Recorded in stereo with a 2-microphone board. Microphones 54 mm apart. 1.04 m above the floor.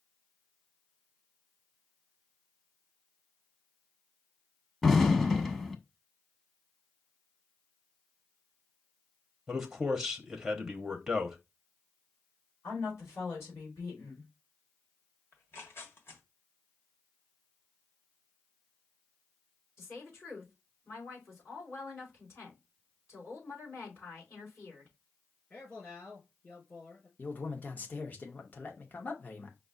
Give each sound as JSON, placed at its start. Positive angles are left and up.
{"t": 4.8, "sound": "an explosion", "side_deg": 5, "distance_m": 0.9}
{"t": 9.5, "sound": "a man speaking", "side_deg": -5, "distance_m": 0.9}
{"t": 12.6, "sound": "a woman speaking", "side_deg": 60, "distance_m": 3.5}
{"t": 15.3, "sound": "tearing paper", "side_deg": 50, "distance_m": 1.4}
{"t": 19.8, "sound": "a woman speaking", "side_deg": 55, "distance_m": 3.5}
{"t": 25.5, "sound": "a man speaking", "side_deg": 30, "distance_m": 3.5}
{"t": 27.2, "sound": "a man speaking", "side_deg": 35, "distance_m": 1.0}